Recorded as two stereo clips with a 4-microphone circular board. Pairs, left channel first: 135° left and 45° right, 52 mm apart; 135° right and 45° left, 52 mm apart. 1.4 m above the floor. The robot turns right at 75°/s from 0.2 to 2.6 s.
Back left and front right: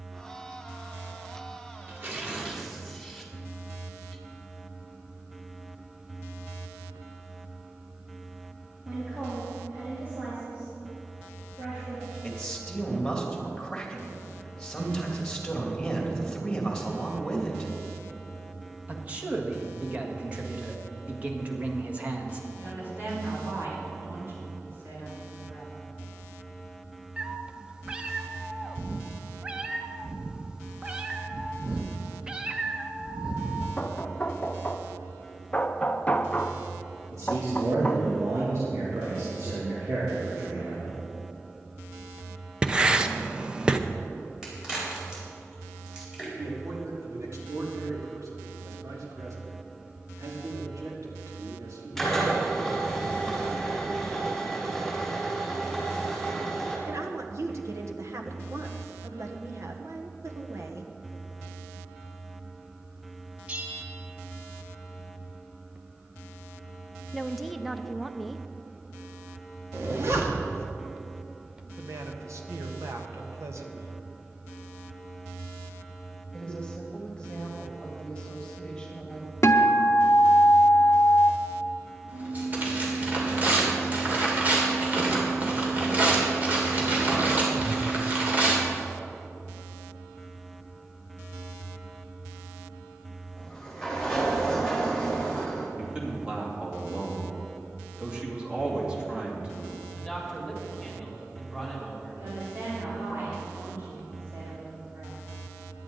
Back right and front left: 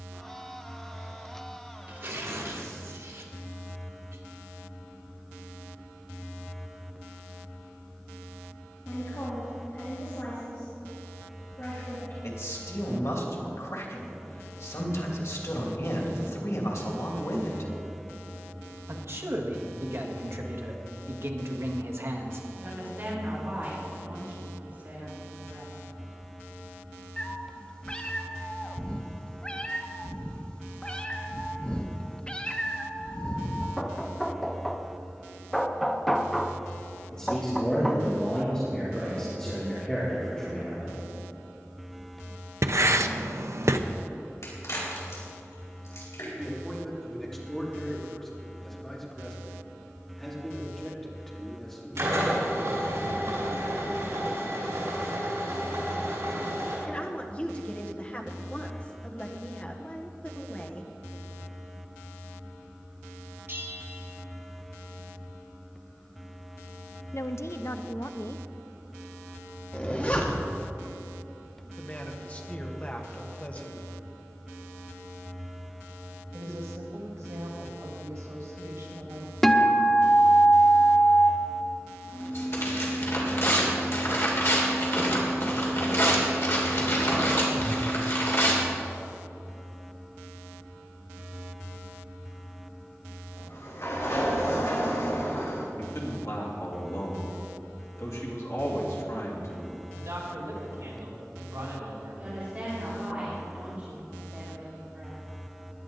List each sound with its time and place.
1.9 s tearing paper: 10° right, 1.8 m; by 4.2 s 45° left, 1.8 m
8.8 s a woman speaking: 100° right, 2.5 m
12.2 s a man speaking: 145° right, 2.5 m
18.9 s a man speaking: 15° left, 1.7 m
22.6 s a woman speaking: 5° right, 5 m
27.2 s a cat meowing: 95° right, 0.8 m
33.8 s knocking: 150° left, 0.5 m
37.1 s a man speaking: 60° right, 3.5 m
42.6 s writing: 25° left, 0.6 m
44.4 s a crack: 125° right, 5 m
46.4 s a man speaking: 50° right, 3 m
52.0 s a drill: 40° left, 5 m
56.9 s a woman speaking: 70° right, 1.2 m
63.5 s a bell: 15° left, 1.4 m
67.1 s a woman speaking: 135° right, 0.6 m
69.7 s a zipper: 80° right, 1.5 m
71.8 s a man speaking: 75° right, 1.3 m
76.3 s a woman speaking: 60° left, 1.7 m
79.4 s a guitar: 145° left, 0.7 m
82.1 s tearing paper: 100° right, 2.5 m
87.5 s a thud: 10° right, 5.5 m
93.4 s a sliding door: 140° right, 3.5 m
95.8 s a man speaking: 120° right, 3 m
100.0 s a man speaking: 35° left, 4.5 m
102.2 s a woman speaking: 10° right, 3 m